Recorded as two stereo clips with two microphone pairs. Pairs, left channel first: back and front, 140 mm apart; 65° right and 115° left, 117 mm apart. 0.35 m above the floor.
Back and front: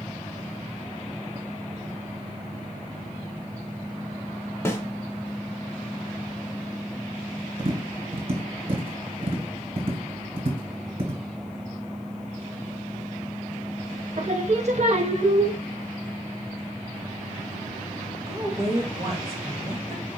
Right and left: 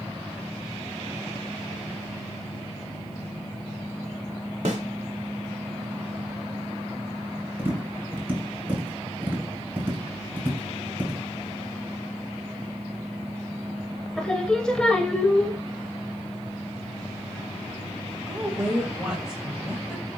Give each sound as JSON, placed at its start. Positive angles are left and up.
{"t": 4.7, "sound": "a snare drum", "azimuth_deg": 105, "distance_m": 0.9}
{"t": 7.6, "sound": "tapping", "azimuth_deg": 45, "distance_m": 1.9}
{"t": 14.2, "sound": "singing", "azimuth_deg": 15, "distance_m": 0.5}
{"t": 18.3, "sound": "a woman speaking", "azimuth_deg": 35, "distance_m": 1.3}